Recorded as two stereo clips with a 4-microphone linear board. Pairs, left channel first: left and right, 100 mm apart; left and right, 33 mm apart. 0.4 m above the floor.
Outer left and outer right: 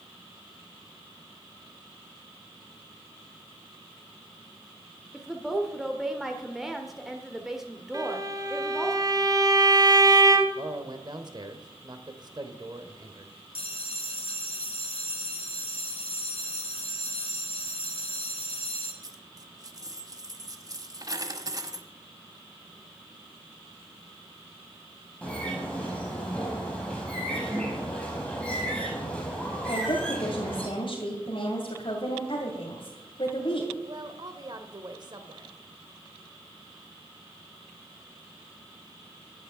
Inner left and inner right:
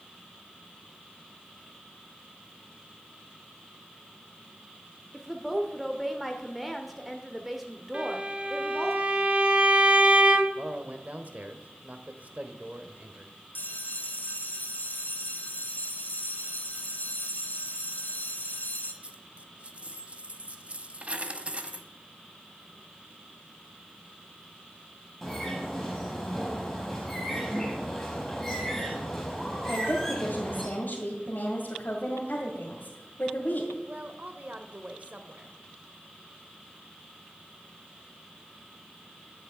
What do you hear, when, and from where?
5.1 s a woman speaking: centre (ahead or behind), 1.1 m
7.9 s a violin: 35° right (ahead or behind), 1.5 m
10.6 s a man speaking: 45° right (ahead or behind), 1.3 m
13.6 s a bell: 70° left (ahead or behind), 1.8 m
19.0 s a dropped coin: 40° right (ahead or behind), 1.0 m
25.2 s a bird: 10° left (ahead or behind), 5 m
29.7 s a woman speaking: 60° left (ahead or behind), 2.5 m
33.8 s a woman speaking: 45° right (ahead or behind), 1.4 m